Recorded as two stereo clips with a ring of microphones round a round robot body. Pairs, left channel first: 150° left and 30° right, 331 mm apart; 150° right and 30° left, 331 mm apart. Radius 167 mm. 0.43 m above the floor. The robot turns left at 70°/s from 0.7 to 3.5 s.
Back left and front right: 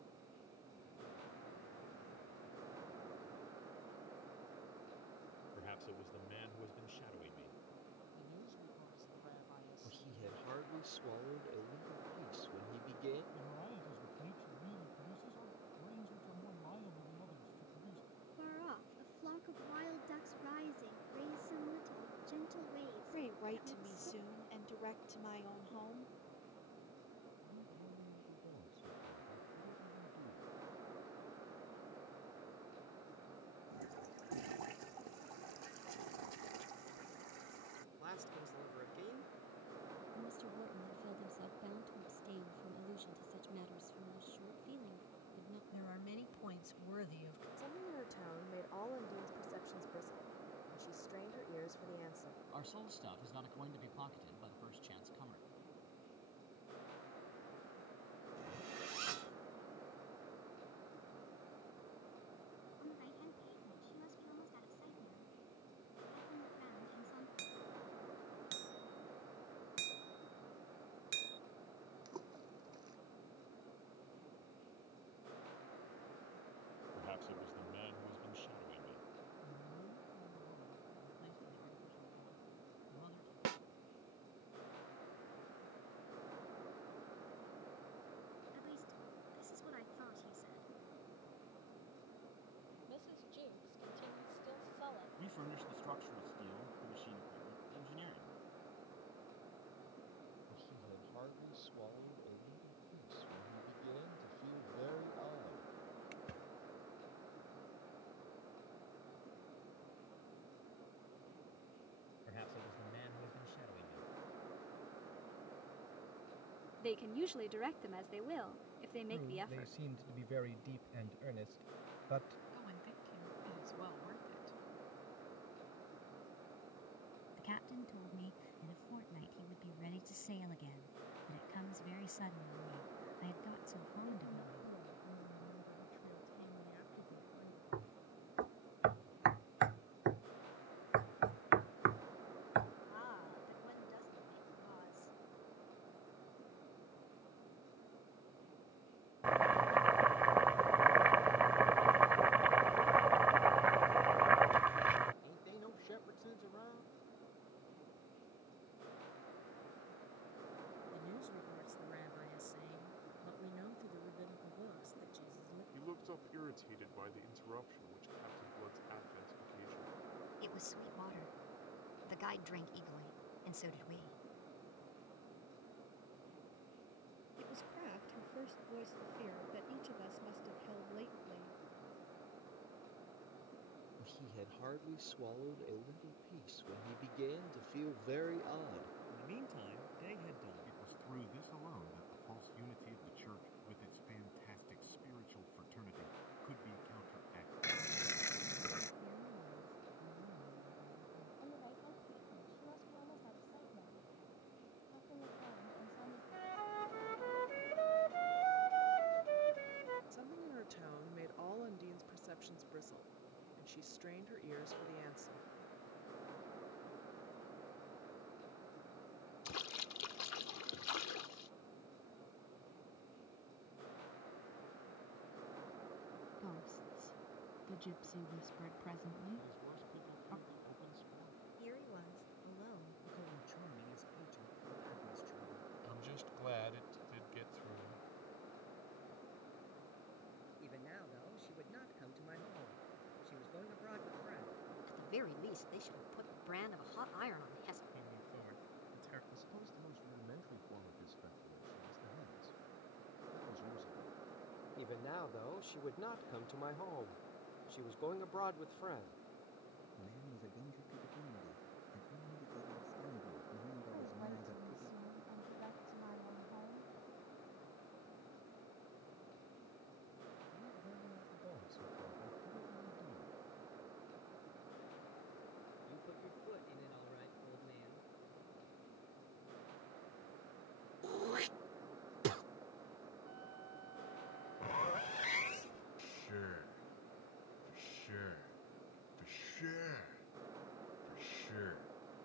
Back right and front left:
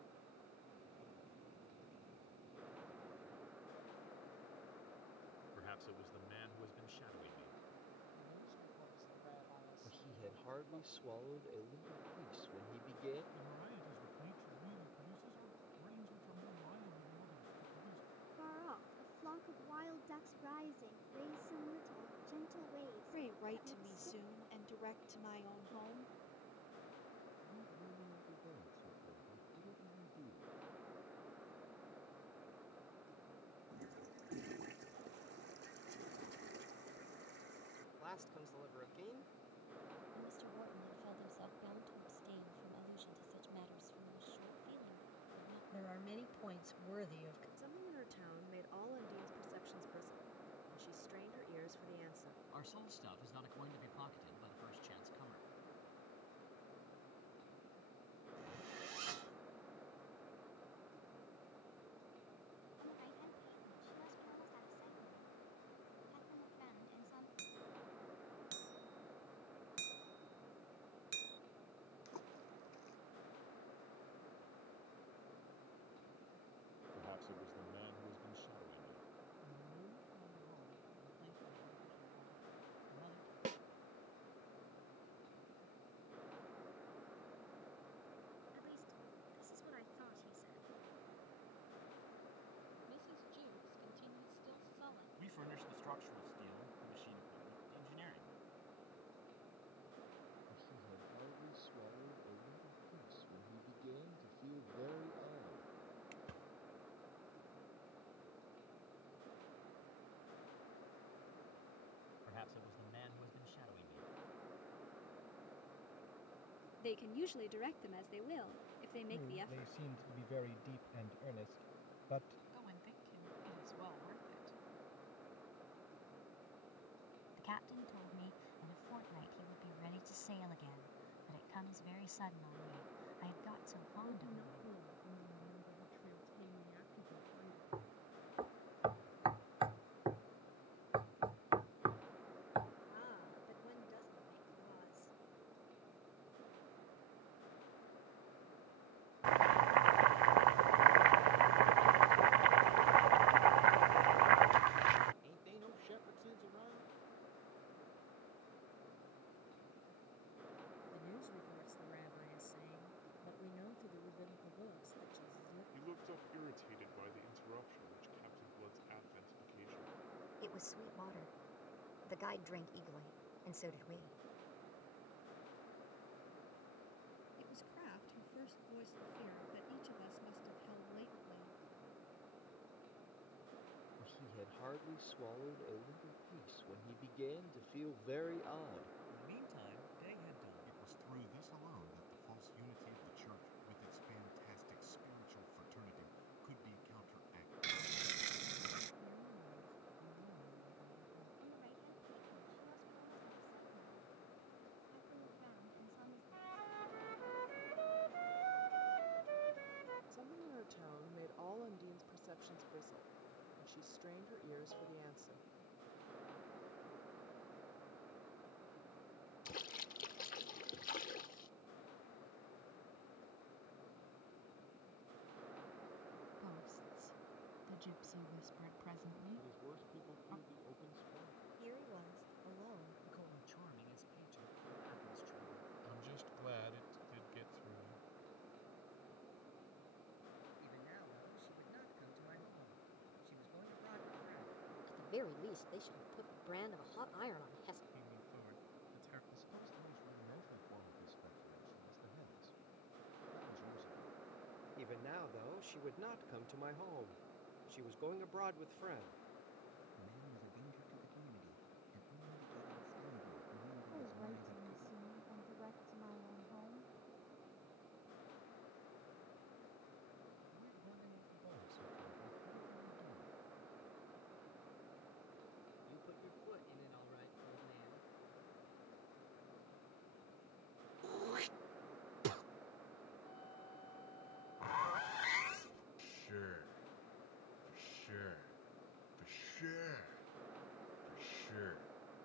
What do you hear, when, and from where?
5.5 s a man speaking: 155° right
8.2 s a woman speaking: 20° left
9.8 s a man speaking: 55° right
13.3 s a man speaking: 75° left
18.4 s a woman speaking: 45° right
23.1 s a woman speaking: straight behind
27.4 s a man speaking: 50° right
33.7 s a toilet flushing: 30° right
38.0 s a man speaking: 65° right
40.1 s a woman speaking: 35° left
45.7 s a woman speaking: 120° left
47.6 s a woman speaking: 75° left
52.5 s a man speaking: 105° right
58.4 s a zipper: 10° left
62.8 s a woman speaking: 155° right
67.4 s hammering: 20° right
72.0 s a splash: 110° right
77.0 s a man speaking: 50° right
79.4 s a man speaking: 100° left
83.5 s a snare drum: 30° right
88.5 s a woman speaking: 5° left
92.9 s a woman speaking: 20° right
95.2 s a man speaking: 45° left
100.5 s a man speaking: 35° right
106.1 s a splash: 25° left
112.3 s a man speaking: 150° right
116.8 s a woman speaking: 110° right
119.1 s a man speaking: 85° right
122.5 s a woman speaking: 20° left
127.4 s a woman speaking: 145° right
134.0 s a woman speaking: 155° left
137.7 s knocking: 30° right
142.9 s a woman speaking: 150° left
149.2 s chopping: 55° left
155.2 s a man speaking: 85° left
160.9 s a woman speaking: 85° right
165.7 s a man speaking: 20° left
170.4 s a woman speaking: 130° left
177.4 s a woman speaking: 100° right
184.0 s a man speaking: 70° right
189.1 s a man speaking: 35° left
190.7 s a man speaking: 65° left
197.6 s frying: 70° left
199.0 s a woman speaking: 5° left
201.4 s a woman speaking: 75° left
206.3 s a flute: 15° right
210.1 s a woman speaking: 35° right
214.7 s a piano: 15° left
219.4 s a splash: 155° left
226.4 s a woman speaking: 65° left
229.4 s a man speaking: 55° right
231.6 s a woman speaking: 100° left
233.1 s a man speaking: 145° right
235.8 s a man speaking: 15° right
240.6 s a man speaking: 60° left
244.9 s a woman speaking: 140° left
247.9 s a man speaking: 5° right
249.3 s a man speaking: 20° left
254.8 s a man speaking: 85° left
260.0 s a man speaking: 70° left
263.9 s a woman speaking: 50° right
270.5 s a man speaking: 45° left
275.9 s a man speaking: 170° right
281.0 s throat clearing: 5° left
283.2 s a flute: 75° right
284.6 s a zipper: 145° right
286.0 s a man speaking: straight behind